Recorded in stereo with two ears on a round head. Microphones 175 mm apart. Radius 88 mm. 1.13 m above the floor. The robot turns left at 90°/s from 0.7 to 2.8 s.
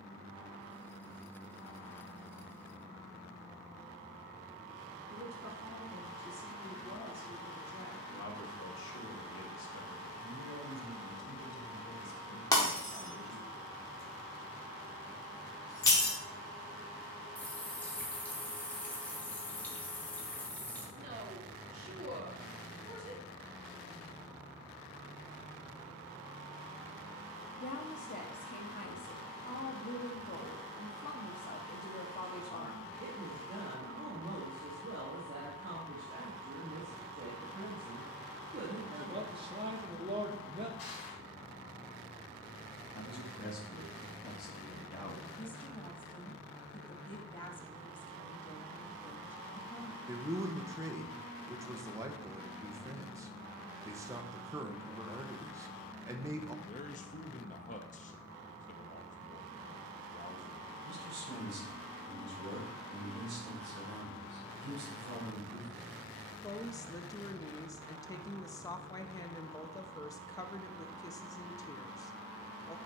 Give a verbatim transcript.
Which behind him to see who it was who did the track. Robert fell short of the expected. You know what was going to continue to be his No, sure. Was it? Down the steps came Hyacinth, all blue and gold, and flung herself into her father's arm. It was done almost as well as that accomplished actor, Mister Jacob Princeton, could have done. What the slide of the Lord nuts. I was impressed with the complexity of the gallery. Mister Ralston put the big basket he was carrying down. They ruined the trade, which was the lifeblood of New France. They stopped the current over arteries and made all. There is food in the huts, said the wife boy. Mister Swenson, in his work, in the instant surroundings, gives the following proof. Chloe slid to her knees and, taking the soft white hand in both of hers, covered it with kisses and tears.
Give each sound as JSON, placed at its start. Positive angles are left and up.
{"t": 5.1, "sound": "a woman speaking", "side_deg": -30, "distance_m": 5.5}
{"t": 8.1, "sound": "a man speaking", "side_deg": 65, "distance_m": 1.9}
{"t": 10.2, "sound": "a man speaking", "side_deg": 70, "distance_m": 4.0}
{"t": 12.5, "sound": "breaking glass", "side_deg": 20, "distance_m": 1.9}
{"t": 17.4, "sound": "a running tap", "side_deg": 10, "distance_m": 1.4}
{"t": 20.9, "sound": "a woman speaking", "side_deg": -40, "distance_m": 3.0}
{"t": 27.6, "sound": "a woman speaking", "side_deg": 45, "distance_m": 1.2}
{"t": 33.0, "sound": "a woman speaking", "side_deg": -35, "distance_m": 1.9}
{"t": 38.9, "sound": "a man speaking", "side_deg": -25, "distance_m": 1.6}
{"t": 40.8, "sound": "crushing", "side_deg": 75, "distance_m": 4.0}
{"t": 42.9, "sound": "a man speaking", "side_deg": 50, "distance_m": 1.3}
{"t": 45.4, "sound": "a woman speaking", "side_deg": 25, "distance_m": 1.6}
{"t": 50.1, "sound": "a man speaking", "side_deg": -15, "distance_m": 1.0}
{"t": 56.6, "sound": "a man speaking", "side_deg": 40, "distance_m": 0.8}
{"t": 60.9, "sound": "a man speaking", "side_deg": -55, "distance_m": 5.0}
{"t": 66.4, "sound": "a woman speaking", "side_deg": 15, "distance_m": 0.6}